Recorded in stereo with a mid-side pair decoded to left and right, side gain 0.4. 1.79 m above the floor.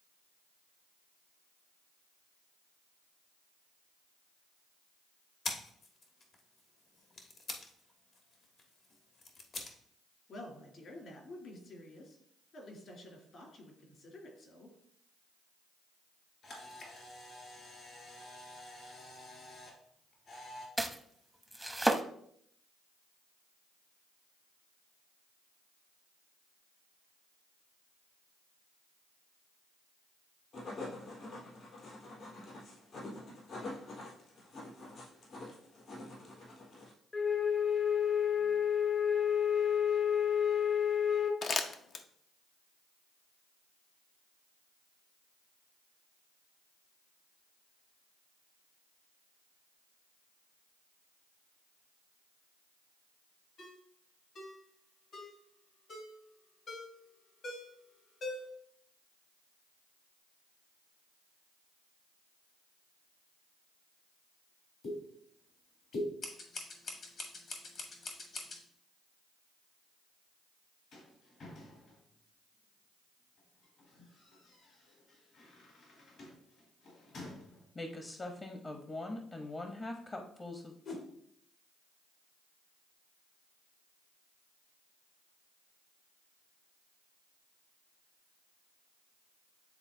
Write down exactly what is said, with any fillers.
Well, my dear, that would be serious. At least I should have thought you would consider it so. Make a stuffing of one and one half cupfuls of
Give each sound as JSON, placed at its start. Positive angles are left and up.
{"t": 5.5, "sound": "scissors", "azimuth_deg": 55, "distance_m": 1.4}
{"t": 10.3, "sound": "a woman speaking", "azimuth_deg": 60, "distance_m": 3.0}
{"t": 16.4, "sound": "a camera shutter", "azimuth_deg": 55, "distance_m": 3.0}
{"t": 20.8, "sound": "chopping", "azimuth_deg": -5, "distance_m": 0.7}
{"t": 30.5, "sound": "writing", "azimuth_deg": 60, "distance_m": 4.0}
{"t": 37.1, "sound": "a flute", "azimuth_deg": 40, "distance_m": 1.0}
{"t": 41.4, "sound": "crumpling", "azimuth_deg": 55, "distance_m": 0.7}
{"t": 53.6, "sound": "a ringtone", "azimuth_deg": 60, "distance_m": 2.0}
{"t": 64.8, "sound": "a pop", "azimuth_deg": 70, "distance_m": 3.5}
{"t": 66.2, "sound": "scissors", "azimuth_deg": 55, "distance_m": 1.8}
{"t": 70.9, "sound": "a rattle", "azimuth_deg": 70, "distance_m": 3.5}
{"t": 77.8, "sound": "a woman speaking", "azimuth_deg": 35, "distance_m": 1.0}
{"t": 80.8, "sound": "a whoosh", "azimuth_deg": 65, "distance_m": 1.7}